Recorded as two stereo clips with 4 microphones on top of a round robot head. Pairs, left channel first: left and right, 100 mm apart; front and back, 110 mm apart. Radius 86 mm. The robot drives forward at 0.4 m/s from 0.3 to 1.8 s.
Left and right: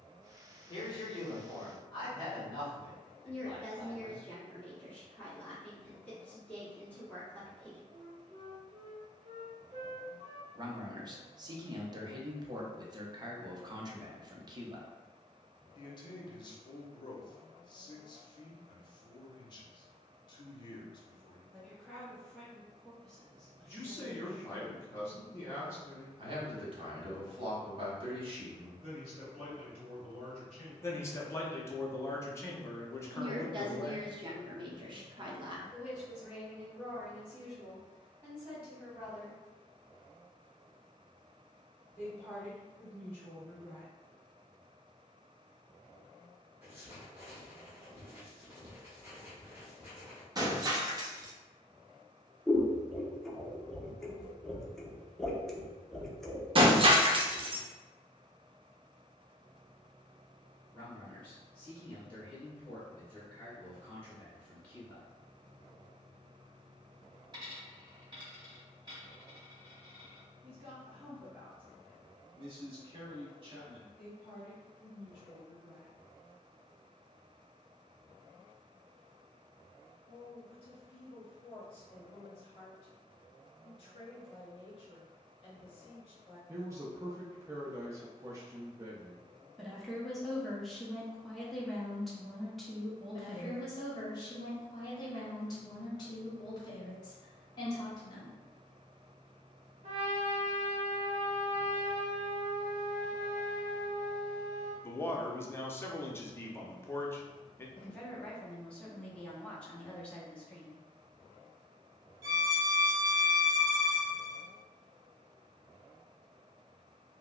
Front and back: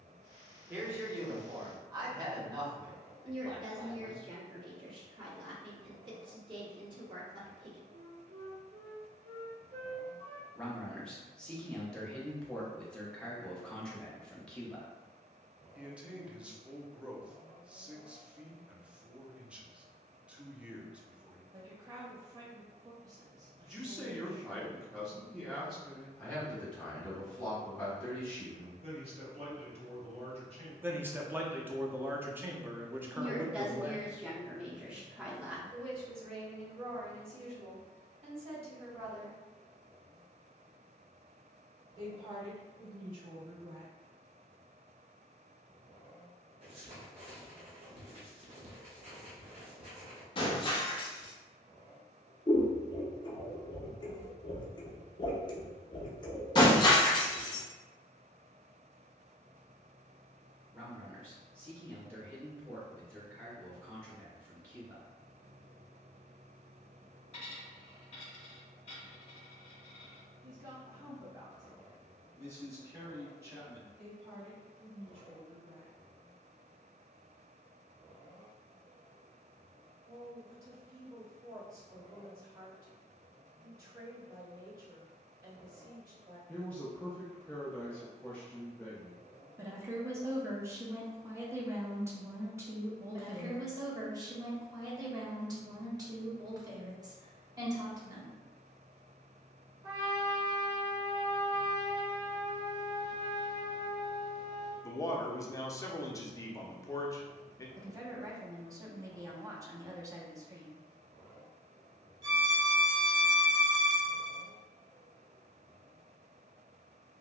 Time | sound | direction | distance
0.7 | a man speaking | 110° left | 1.1 m
3.2 | a woman speaking | 160° left | 1.5 m
7.9 | a flute | 150° right | 0.8 m
10.6 | a man speaking | 75° right | 0.8 m
15.8 | a man speaking | 105° left | 0.8 m
21.5 | a woman speaking | 170° left | 0.6 m
23.6 | a man speaking | 100° left | 0.8 m
26.2 | a man speaking | 75° right | 1.3 m
28.8 | a man speaking | 175° right | 1.7 m
30.8 | a man speaking | 125° left | 0.7 m
33.1 | a woman speaking | 100° right | 0.8 m
35.7 | a woman speaking | 165° right | 1.5 m
42.0 | a woman speaking | 155° left | 1.9 m
46.6 | writing | 160° right | 0.9 m
50.4 | breaking glass | 40° right | 0.8 m
52.5 | scissors | 5° left | 0.8 m
56.5 | breaking glass | 55° right | 0.6 m
60.7 | a man speaking | 135° left | 1.3 m
67.3 | a dropped coin | 45° right | 1.6 m
70.4 | a woman speaking | 145° right | 0.7 m
72.4 | a man speaking | 120° right | 1.2 m
74.0 | a woman speaking | 175° right | 1.6 m
80.0 | a woman speaking | 130° left | 1.9 m
86.5 | a man speaking | 65° right | 0.7 m
89.6 | a woman speaking | 175° left | 0.6 m
93.1 | a woman speaking | 135° left | 1.3 m
99.8 | a trumpet | 110° right | 0.8 m
104.8 | a man speaking | 40° left | 0.7 m
107.8 | a woman speaking | 160° left | 0.8 m
112.2 | a violin | 135° right | 1.0 m